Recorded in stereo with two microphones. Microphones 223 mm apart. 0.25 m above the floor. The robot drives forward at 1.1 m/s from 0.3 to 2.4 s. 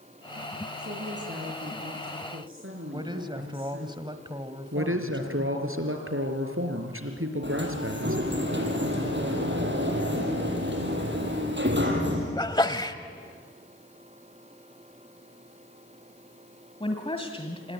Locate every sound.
0.8 s a woman speaking: 55° right (ahead or behind), 4.5 m; by 3.9 s 70° right (ahead or behind), 4 m
2.9 s a man speaking: 20° right (ahead or behind), 1.3 m
4.7 s a man speaking: 75° right (ahead or behind), 3.5 m
7.4 s a sliding door: 55° right (ahead or behind), 5.5 m
12.4 s a sneeze: 20° left (ahead or behind), 1.2 m
16.8 s a woman speaking: 25° left (ahead or behind), 1.8 m